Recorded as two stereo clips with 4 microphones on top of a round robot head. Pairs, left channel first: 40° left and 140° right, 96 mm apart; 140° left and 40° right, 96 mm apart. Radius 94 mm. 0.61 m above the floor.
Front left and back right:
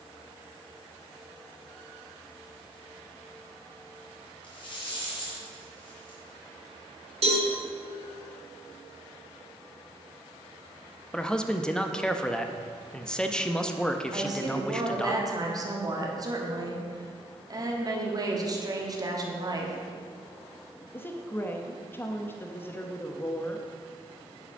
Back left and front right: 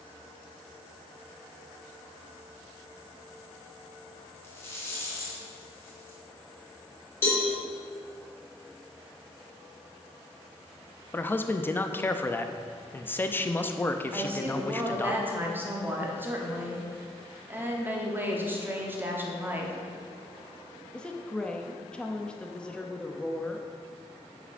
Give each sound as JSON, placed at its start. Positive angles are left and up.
{"t": 4.4, "sound": "a rattle", "azimuth_deg": 75, "distance_m": 3.0}
{"t": 7.2, "sound": "a cowbell", "azimuth_deg": -150, "distance_m": 3.0}
{"t": 11.1, "sound": "a man speaking", "azimuth_deg": 110, "distance_m": 0.6}
{"t": 14.1, "sound": "a woman speaking", "azimuth_deg": -105, "distance_m": 1.6}
{"t": 20.9, "sound": "a woman speaking", "azimuth_deg": 75, "distance_m": 0.8}